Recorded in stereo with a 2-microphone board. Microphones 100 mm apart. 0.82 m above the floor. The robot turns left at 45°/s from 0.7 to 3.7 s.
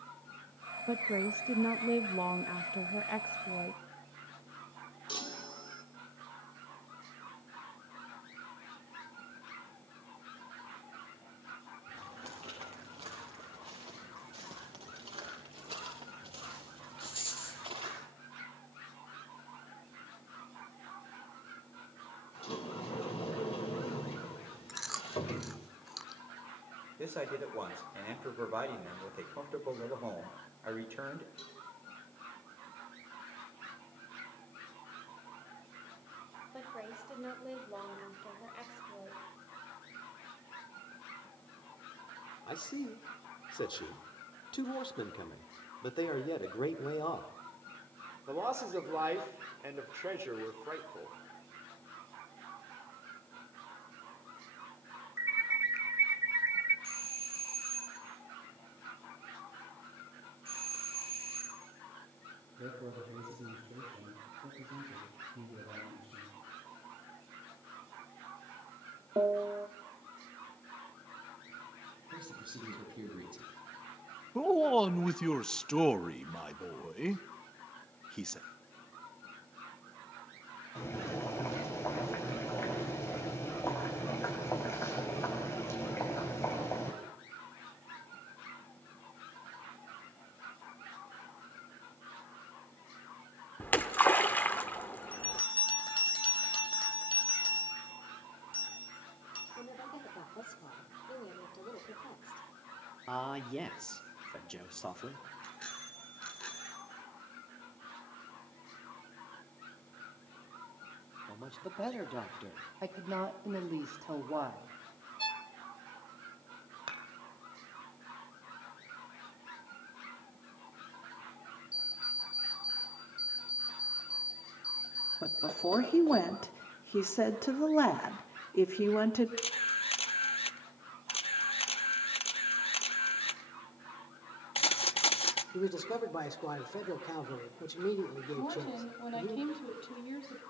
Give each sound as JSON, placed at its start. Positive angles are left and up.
{"t": 0.9, "sound": "a woman speaking", "azimuth_deg": -105, "distance_m": 0.7}
{"t": 5.1, "sound": "a chime", "side_deg": 55, "distance_m": 1.7}
{"t": 11.9, "sound": "footsteps", "side_deg": -80, "distance_m": 6.5}
{"t": 17.0, "sound": "a rattle", "side_deg": 65, "distance_m": 5.5}
{"t": 22.4, "sound": "a sliding door", "side_deg": 80, "distance_m": 3.5}
{"t": 24.7, "sound": "chewing", "side_deg": -5, "distance_m": 1.5}
{"t": 27.0, "sound": "a man speaking", "side_deg": -25, "distance_m": 3.5}
{"t": 31.4, "sound": "a cowbell", "side_deg": 80, "distance_m": 6.5}
{"t": 36.5, "sound": "a woman speaking", "side_deg": -5, "distance_m": 4.0}
{"t": 42.5, "sound": "a man speaking", "side_deg": 50, "distance_m": 1.9}
{"t": 48.3, "sound": "a man speaking", "side_deg": -25, "distance_m": 2.5}
{"t": 55.2, "sound": "an alarm", "side_deg": -30, "distance_m": 1.1}
{"t": 56.8, "sound": "a doorbell", "side_deg": -65, "distance_m": 2.0}
{"t": 62.6, "sound": "a man speaking", "side_deg": -85, "distance_m": 9.5}
{"t": 69.2, "sound": "a piano", "side_deg": -40, "distance_m": 1.7}
{"t": 72.1, "sound": "a man speaking", "side_deg": -55, "distance_m": 6.0}
{"t": 74.3, "sound": "a man speaking", "side_deg": 5, "distance_m": 0.6}
{"t": 80.8, "sound": "boiling", "side_deg": 25, "distance_m": 5.5}
{"t": 93.6, "sound": "a splash", "side_deg": 20, "distance_m": 1.4}
{"t": 95.1, "sound": "a bell", "side_deg": 60, "distance_m": 4.5}
{"t": 99.6, "sound": "a woman speaking", "side_deg": 55, "distance_m": 3.0}
{"t": 103.1, "sound": "a man speaking", "side_deg": 5, "distance_m": 1.6}
{"t": 105.4, "sound": "a bicycle bell", "side_deg": 10, "distance_m": 6.0}
{"t": 111.3, "sound": "a man speaking", "side_deg": 5, "distance_m": 1.7}
{"t": 112.8, "sound": "a woman speaking", "side_deg": -30, "distance_m": 1.9}
{"t": 115.2, "sound": "a violin", "side_deg": 55, "distance_m": 0.9}
{"t": 116.9, "sound": "dishes clattering", "side_deg": -60, "distance_m": 2.5}
{"t": 121.7, "sound": "an alarm clock", "side_deg": -60, "distance_m": 2.5}
{"t": 125.2, "sound": "a woman speaking", "side_deg": 25, "distance_m": 1.7}
{"t": 129.4, "sound": "a camera shutter", "side_deg": 75, "distance_m": 0.6}
{"t": 135.5, "sound": "a man speaking", "side_deg": 35, "distance_m": 2.5}
{"t": 138.4, "sound": "a woman speaking", "side_deg": 65, "distance_m": 4.5}